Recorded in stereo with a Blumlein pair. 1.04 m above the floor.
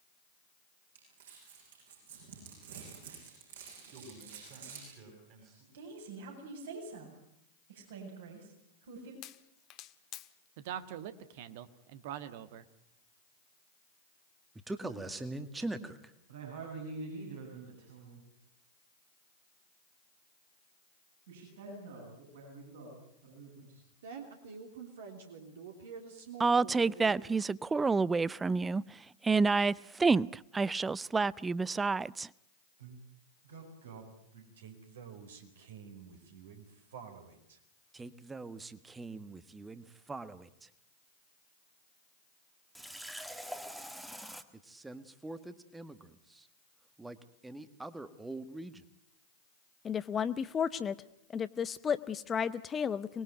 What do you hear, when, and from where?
0.9 s crumpling: 60° right, 9.5 m
3.9 s a man speaking: 45° right, 7 m
5.7 s a woman speaking: 60° right, 7.5 m
9.2 s a pop: 35° left, 1.2 m
10.6 s a man speaking: 50° right, 1.5 m
14.6 s a man speaking: 10° right, 2 m
16.3 s a woman speaking: 60° right, 6.5 m
21.3 s a man speaking: 55° right, 10 m
24.0 s a woman speaking: 60° right, 3.5 m
26.4 s a woman speaking: 15° right, 0.5 m
32.8 s a man speaking: 70° right, 8.5 m
34.6 s a man speaking: 60° right, 4 m
37.9 s a man speaking: 15° right, 1.3 m
42.8 s a running tap: 5° right, 1.7 m
44.5 s a man speaking: 10° right, 1.6 m
49.9 s a woman speaking: 20° left, 0.7 m